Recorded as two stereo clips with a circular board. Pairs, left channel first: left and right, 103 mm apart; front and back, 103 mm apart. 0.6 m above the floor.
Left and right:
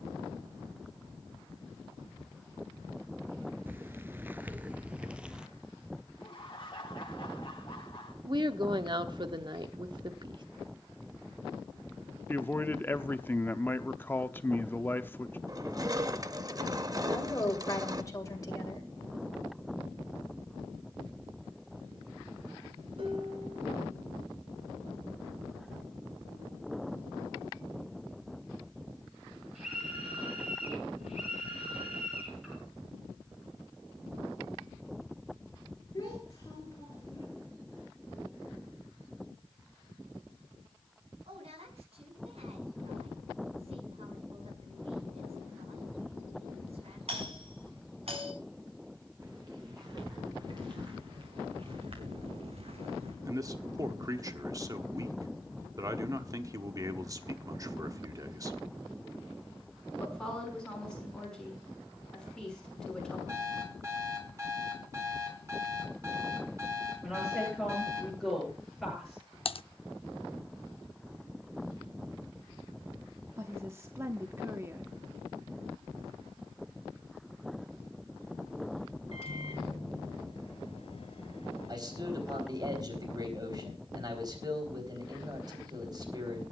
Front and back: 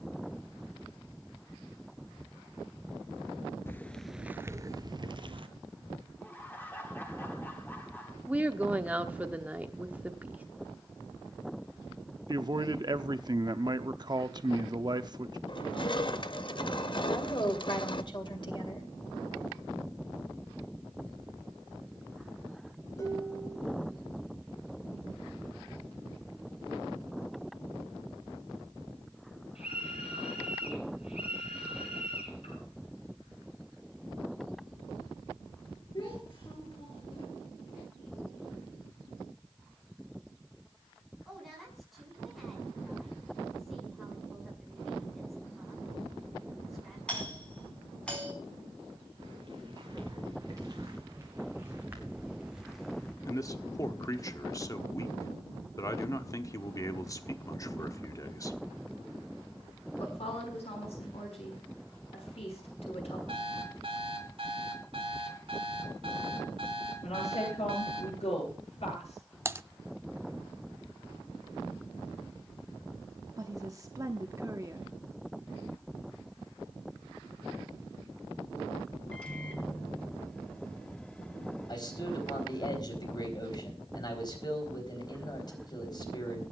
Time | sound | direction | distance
3.7 | footsteps | 45° right | 0.6 m
6.2 | laughter | 65° left | 1.2 m
8.2 | a woman speaking | 105° right | 1.2 m
12.3 | a man speaking | 155° left | 0.8 m
15.5 | crushing | 35° right | 0.7 m
17.0 | a woman speaking | 35° left | 2.5 m
23.0 | dishes clattering | 60° right | 5.5 m
29.6 | a scream | 5° right | 8 m
35.9 | a child speaking | 35° left | 9.5 m
41.2 | a woman speaking | 90° right | 6.5 m
47.1 | a doorbell | 80° right | 6.5 m
49.2 | footsteps | 140° right | 5.5 m
53.2 | a man speaking | 45° right | 1.1 m
60.0 | a woman speaking | 10° left | 6.5 m
63.3 | an alarm clock | 150° right | 3.5 m
67.0 | a woman speaking | 5° left | 9 m
69.5 | typing on a keyboard | 115° left | 0.5 m
73.4 | a woman speaking | 140° right | 0.8 m
79.1 | a microwave | 75° left | 2.5 m
81.7 | a man speaking | 45° right | 4 m